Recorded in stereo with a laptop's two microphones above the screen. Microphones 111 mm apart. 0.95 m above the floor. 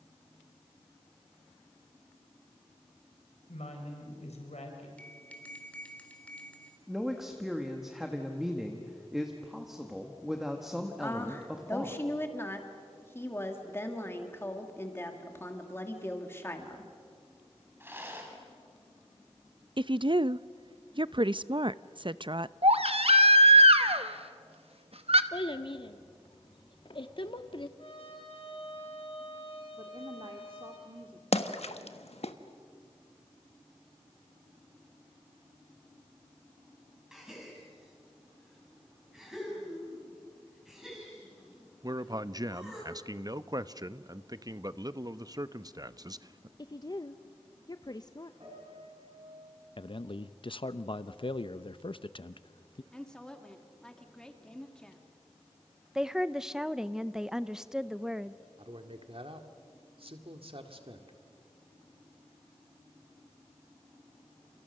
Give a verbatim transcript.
Meaning is ragged. No experience having a meaning is possible without some Ah, element of though she thought. knew it not, he was then lying cold in death upon the bloody field of Shiloh. If you do, you're pretty smart, said Trot. Hola, miren. Estamos pre- But in the night, soft music. Whereupon Jem, asking no question and thinking but little of the circumstances, If you do, you're pretty smart. Evidently disheartened by the failure of their first attempt. And so it went, like a great game of chess. They heard the shouting and they understood the words. How do I make that out? Simple and satisfactory.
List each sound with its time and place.
3.5 s a woman speaking: 85° left, 4.5 m
5.0 s a bell: 10° left (ahead or behind), 4 m
6.9 s a man speaking: 5° right (ahead or behind), 1.3 m
11.0 s a woman speaking: 20° left (ahead or behind), 2 m
17.8 s a rattle: 20° right (ahead or behind), 5.5 m
19.8 s a woman speaking: 50° right (ahead or behind), 0.5 m
22.6 s a baby crying: 65° right (ahead or behind), 1.0 m
25.3 s a child speaking: 50° left (ahead or behind), 1.3 m
27.8 s a trumpet: 55° left (ahead or behind), 7.5 m
29.8 s a woman speaking: 55° right (ahead or behind), 2 m
31.3 s a splash: 70° left (ahead or behind), 1.2 m
37.1 s a gasp: 5° right (ahead or behind), 4.5 m
41.8 s a man speaking: 35° right (ahead or behind), 0.8 m
46.6 s a woman speaking: 40° left (ahead or behind), 0.5 m
48.4 s a piano: 60° right (ahead or behind), 10 m
49.8 s a man speaking: 50° left (ahead or behind), 0.7 m
52.9 s a woman speaking: 5° left (ahead or behind), 2 m
56.0 s a woman speaking: 5° right (ahead or behind), 0.8 m
58.6 s a man speaking: 55° right (ahead or behind), 1.9 m